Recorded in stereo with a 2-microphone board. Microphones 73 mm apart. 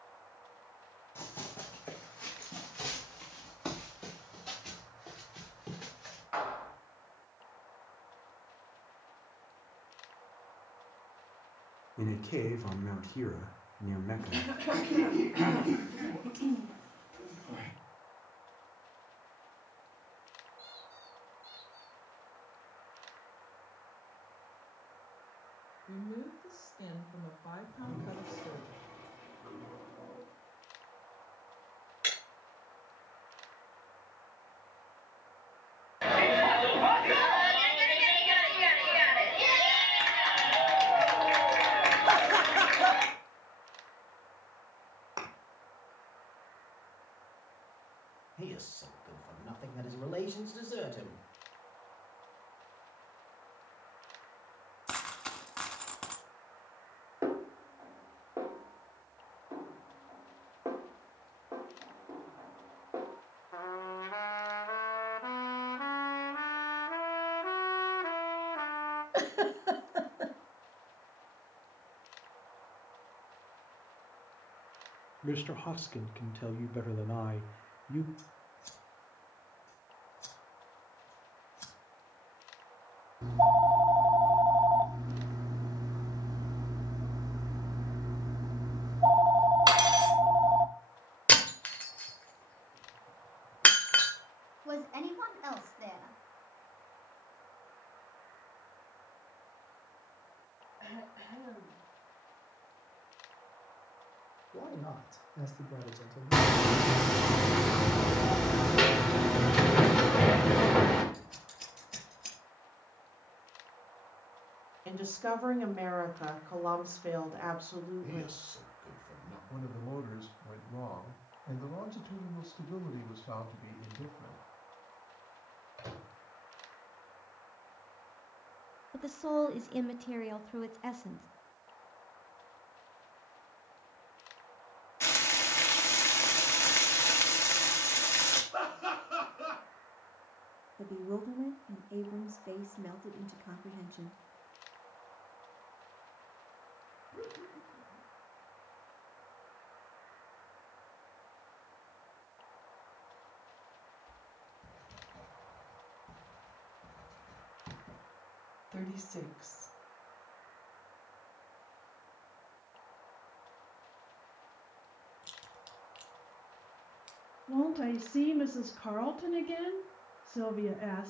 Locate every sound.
1.1 s running footsteps: 30° left (ahead or behind), 2 m; by 6.2 s 10° right (ahead or behind), 5 m
6.3 s a clap: 25° right (ahead or behind), 5.5 m
12.0 s a man speaking: 45° left (ahead or behind), 1.8 m
14.2 s throat clearing: 20° right (ahead or behind), 4.5 m
20.6 s a squeak: 35° right (ahead or behind), 5.5 m
25.9 s a woman speaking: 65° left (ahead or behind), 2.5 m
27.7 s a toilet flushing: 25° right (ahead or behind), 8 m
32.0 s breaking glass: 30° right (ahead or behind), 5 m
36.0 s a shout: 5° right (ahead or behind), 5 m
42.1 s laughter: 40° right (ahead or behind), 1.1 m
45.2 s a thud: 60° right (ahead or behind), 1.6 m
48.4 s a man speaking: 30° left (ahead or behind), 2.5 m
54.9 s a dropped coin: 10° left (ahead or behind), 1.3 m
57.2 s a snare drum: 45° right (ahead or behind), 1.8 m
63.5 s a trumpet: 50° left (ahead or behind), 1.0 m
69.1 s a giggle: 45° right (ahead or behind), 1.0 m
75.2 s a man speaking: 25° left (ahead or behind), 1.1 m
78.2 s scissors: 40° left (ahead or behind), 2.5 m
83.2 s a phone ringing: 65° right (ahead or behind), 0.9 m
89.7 s cutlery clinking: 80° right, 1.3 m
91.3 s breaking glass: 20° left (ahead or behind), 1.4 m
94.7 s a woman speaking: 40° right (ahead or behind), 1.3 m
100.8 s throat clearing: 45° right (ahead or behind), 4 m
104.5 s a man speaking: 60° left (ahead or behind), 1.9 m
106.3 s hammering: 5° left (ahead or behind), 2 m
111.1 s scissors: 10° right (ahead or behind), 4.5 m
114.8 s a woman speaking: 30° right (ahead or behind), 2.0 m
118.0 s a man speaking: 20° right (ahead or behind), 2.5 m
119.5 s a man speaking: 75° left (ahead or behind), 3 m
125.8 s a microwave: 50° right (ahead or behind), 2.5 m
128.9 s a woman speaking: 5° right (ahead or behind), 0.8 m
135.0 s frying: 35° left (ahead or behind), 1.3 m
138.5 s laughter: 15° right (ahead or behind), 7.5 m
140.8 s a woman speaking: 35° right (ahead or behind), 0.8 m
147.1 s laughter: 10° left (ahead or behind), 3 m
154.1 s writing: 10° right (ahead or behind), 6 m
158.7 s a woman speaking: 5° left (ahead or behind), 4 m
165.2 s a crack: 15° right (ahead or behind), 1.6 m
167.5 s a woman speaking: 15° left (ahead or behind), 1.2 m